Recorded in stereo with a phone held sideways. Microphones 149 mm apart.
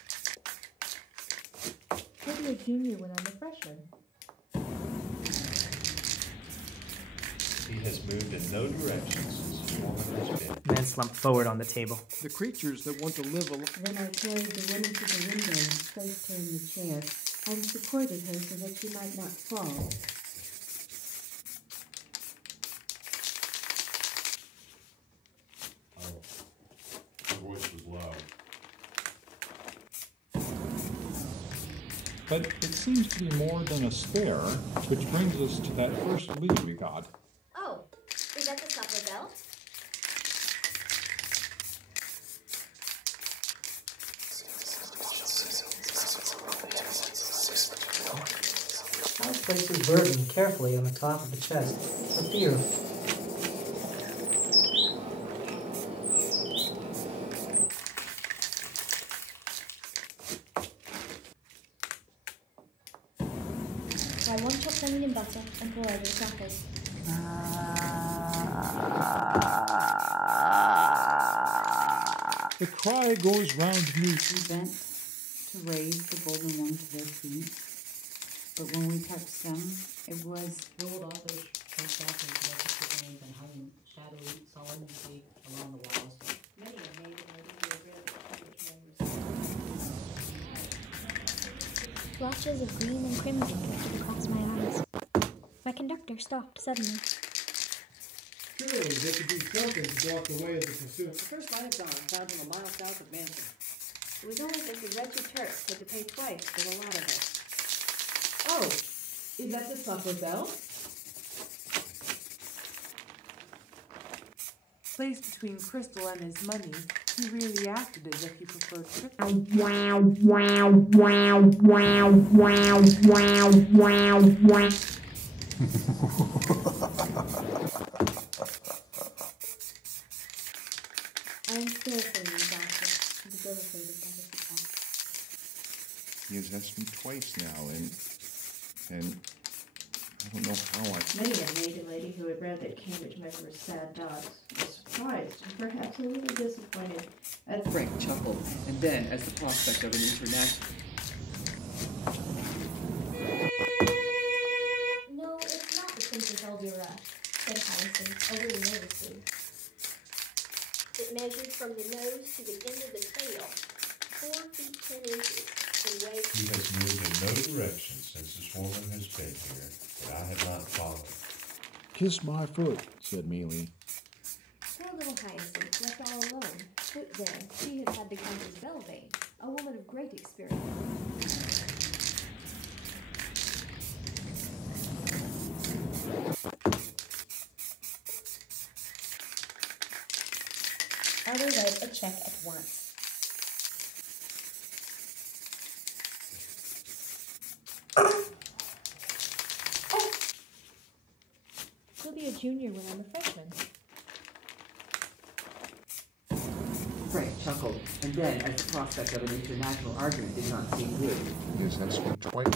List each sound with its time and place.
2.3 s a woman speaking: 25° left (ahead or behind), 1.4 m
7.7 s a man speaking: 80° left, 4 m
10.7 s a man speaking: 15° left (ahead or behind), 0.8 m
12.2 s a man speaking: centre (ahead or behind), 0.6 m
13.8 s a woman speaking: 20° right (ahead or behind), 1.8 m
19.8 s knocking: 40° right (ahead or behind), 5.5 m
26.0 s a man speaking: 55° right (ahead or behind), 7.5 m
32.3 s a man speaking: 50° right (ahead or behind), 1.5 m
37.5 s a woman speaking: 5° left (ahead or behind), 4 m
44.3 s whispering: 20° right (ahead or behind), 0.9 m
49.2 s a man speaking: 30° left (ahead or behind), 4.5 m
51.6 s a bird: 45° right (ahead or behind), 7 m
57.8 s crumpling: 15° left (ahead or behind), 3 m
64.3 s a woman speaking: 70° right (ahead or behind), 1.8 m
67.0 s frying: centre (ahead or behind), 0.9 m
72.6 s a man speaking: 55° right (ahead or behind), 0.6 m
74.3 s a woman speaking: 55° left (ahead or behind), 1.8 m
80.8 s a man speaking: 20° right (ahead or behind), 8.5 m
86.6 s a woman speaking: 55° right (ahead or behind), 8 m
92.2 s a woman speaking: 45° left (ahead or behind), 0.7 m
98.5 s a man speaking: 80° right, 7.5 m
101.2 s a man speaking: 65° right (ahead or behind), 3 m
104.2 s a woman speaking: 70° left (ahead or behind), 2.5 m
108.4 s a woman speaking: 45° right (ahead or behind), 2.5 m
115.0 s a woman speaking: 15° left (ahead or behind), 1.7 m
119.2 s an alarm: 10° left (ahead or behind), 2.5 m
125.6 s laughter: 25° left (ahead or behind), 0.8 m
131.5 s a woman speaking: 20° right (ahead or behind), 1.9 m
136.3 s a man speaking: 60° right (ahead or behind), 1.2 m
141.1 s a woman speaking: 75° left (ahead or behind), 6 m
147.7 s a woman speaking: 70° left (ahead or behind), 1.8 m
149.5 s a drill: 65° left (ahead or behind), 9 m
153.1 s a violin: 65° right (ahead or behind), 4.5 m
155.1 s a woman speaking: 35° right (ahead or behind), 4.5 m
161.0 s a woman speaking: 10° right (ahead or behind), 4 m
166.3 s a man speaking: 75° left (ahead or behind), 5 m
172.0 s a man speaking: 40° left (ahead or behind), 0.7 m
174.8 s a woman speaking: 75° left (ahead or behind), 1.9 m
191.3 s a woman speaking: 50° left (ahead or behind), 2.5 m
198.0 s a baby crying: 45° left (ahead or behind), 1.9 m
202.0 s a woman speaking: 45° right (ahead or behind), 1.4 m
207.1 s a woman speaking: 15° right (ahead or behind), 3 m
211.6 s a man speaking: 30° right (ahead or behind), 1.2 m